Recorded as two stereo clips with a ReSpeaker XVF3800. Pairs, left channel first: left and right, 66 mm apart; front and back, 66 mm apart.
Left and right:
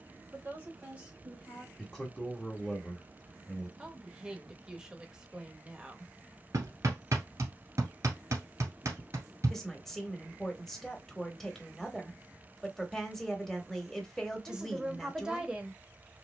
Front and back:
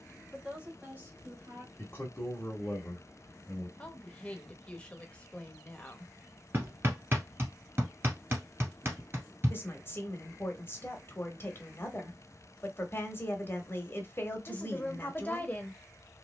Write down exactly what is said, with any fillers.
For those of us who have... He clicked over a lever. And I'll be hanged if you shall explain now. This might seem an important step toward taking another, but for Pansy, evidently, it failed to lead in that direction. This is the room Papa died in.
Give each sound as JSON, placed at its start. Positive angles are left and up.
{"t": 0.3, "sound": "a woman speaking", "azimuth_deg": -115, "distance_m": 1.4}
{"t": 1.8, "sound": "a man speaking", "azimuth_deg": 10, "distance_m": 1.2}
{"t": 3.8, "sound": "a woman speaking", "azimuth_deg": -35, "distance_m": 0.9}
{"t": 6.5, "sound": "hammering", "azimuth_deg": -125, "distance_m": 1.8}
{"t": 9.5, "sound": "a woman speaking", "azimuth_deg": 10, "distance_m": 1.2}
{"t": 14.5, "sound": "a woman speaking", "azimuth_deg": -25, "distance_m": 1.0}